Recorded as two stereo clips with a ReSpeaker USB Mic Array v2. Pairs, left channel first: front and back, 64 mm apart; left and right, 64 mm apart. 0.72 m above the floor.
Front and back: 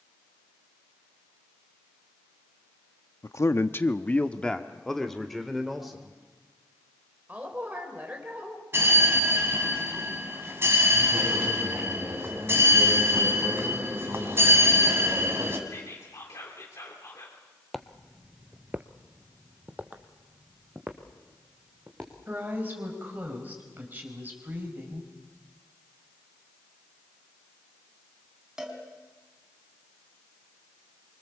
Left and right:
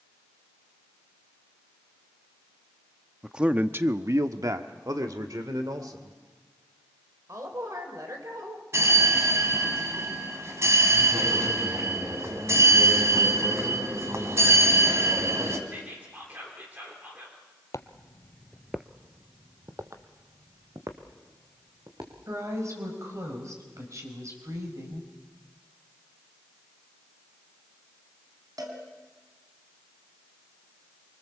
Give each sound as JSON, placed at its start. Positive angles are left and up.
{"t": 3.2, "sound": "a man speaking", "azimuth_deg": -5, "distance_m": 0.8}
{"t": 7.3, "sound": "a woman speaking", "azimuth_deg": -115, "distance_m": 3.0}
{"t": 8.7, "sound": "a bell", "azimuth_deg": -130, "distance_m": 3.0}
{"t": 15.7, "sound": "whispering", "azimuth_deg": -30, "distance_m": 2.5}
{"t": 17.7, "sound": "footsteps", "azimuth_deg": 90, "distance_m": 1.1}
{"t": 22.3, "sound": "a woman speaking", "azimuth_deg": -120, "distance_m": 5.0}
{"t": 28.6, "sound": "a cowbell", "azimuth_deg": -105, "distance_m": 3.5}